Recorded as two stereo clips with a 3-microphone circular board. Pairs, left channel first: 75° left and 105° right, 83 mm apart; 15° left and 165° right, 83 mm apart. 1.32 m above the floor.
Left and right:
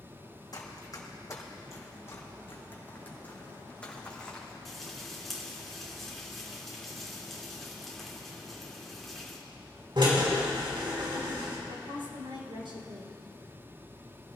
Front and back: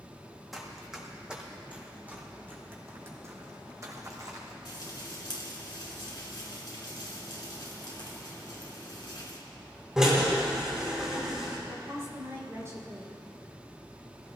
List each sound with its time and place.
0.5 s running footsteps: 105° left, 3 m; by 4.5 s 155° left, 3.5 m
4.7 s frying: 15° right, 3 m
10.0 s a drill: 80° right, 5 m
11.7 s a woman speaking: 110° right, 4.5 m